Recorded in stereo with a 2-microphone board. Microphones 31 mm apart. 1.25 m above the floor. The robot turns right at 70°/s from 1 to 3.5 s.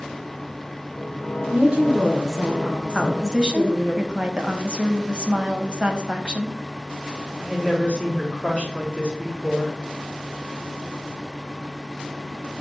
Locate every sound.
1.5 s a woman speaking: 65° right, 1.4 m; by 3.9 s 75° left, 1.4 m
2.9 s a woman speaking: 170° left, 1.1 m; by 6.6 s 150° right, 1.1 m
7.4 s a woman speaking: 35° left (ahead or behind), 3.5 m